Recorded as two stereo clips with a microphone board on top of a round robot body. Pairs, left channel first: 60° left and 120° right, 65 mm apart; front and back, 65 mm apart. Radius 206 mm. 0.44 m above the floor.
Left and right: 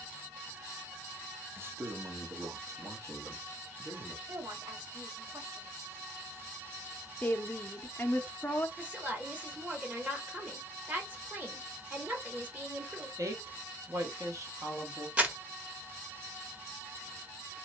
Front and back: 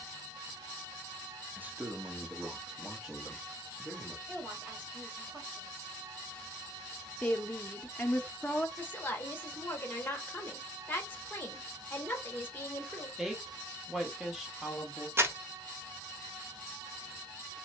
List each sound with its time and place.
1.6 s a man speaking: 140° right, 1.1 m; by 4.2 s 90° right, 1.9 m
4.3 s a woman speaking: 110° right, 2.5 m
7.2 s a woman speaking: 45° left, 0.8 m
8.8 s a woman speaking: 60° right, 1.7 m
13.2 s a woman speaking: 95° right, 1.8 m
15.2 s crumpling: 175° right, 1.1 m